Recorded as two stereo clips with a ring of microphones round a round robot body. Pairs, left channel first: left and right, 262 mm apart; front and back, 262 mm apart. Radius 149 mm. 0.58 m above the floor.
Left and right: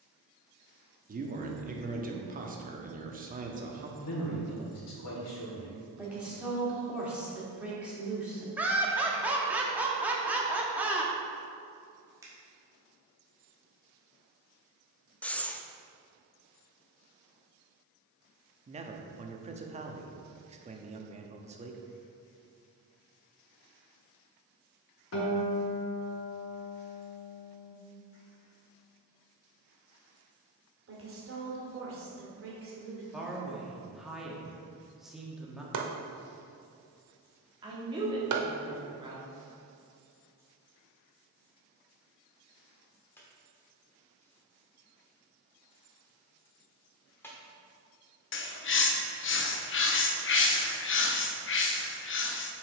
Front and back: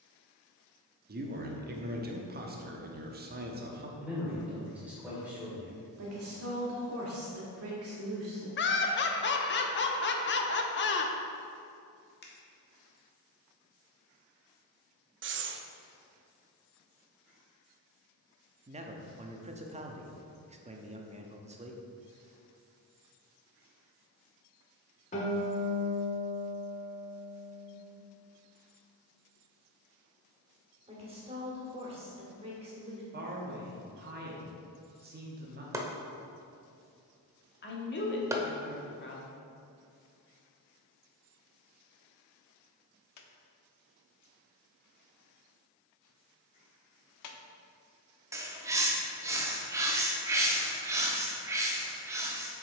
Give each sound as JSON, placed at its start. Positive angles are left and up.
{"t": 1.1, "sound": "a man speaking", "azimuth_deg": -140, "distance_m": 0.9}
{"t": 4.0, "sound": "a man speaking", "azimuth_deg": 95, "distance_m": 2.0}
{"t": 6.0, "sound": "a woman speaking", "azimuth_deg": -175, "distance_m": 1.6}
{"t": 8.6, "sound": "laughter", "azimuth_deg": -10, "distance_m": 0.8}
{"t": 12.2, "sound": "a finger snap", "azimuth_deg": -20, "distance_m": 1.3}
{"t": 15.2, "sound": "breathing", "azimuth_deg": 175, "distance_m": 0.5}
{"t": 18.7, "sound": "a man speaking", "azimuth_deg": -135, "distance_m": 0.8}
{"t": 25.1, "sound": "a guitar", "azimuth_deg": 60, "distance_m": 1.2}
{"t": 30.9, "sound": "a woman speaking", "azimuth_deg": -115, "distance_m": 2.0}
{"t": 33.1, "sound": "a man speaking", "azimuth_deg": 180, "distance_m": 1.4}
{"t": 35.7, "sound": "chopping", "azimuth_deg": -100, "distance_m": 0.9}
{"t": 37.6, "sound": "a woman speaking", "azimuth_deg": -25, "distance_m": 1.5}
{"t": 43.2, "sound": "a squeak", "azimuth_deg": 10, "distance_m": 0.6}
{"t": 48.3, "sound": "a bird", "azimuth_deg": 105, "distance_m": 0.6}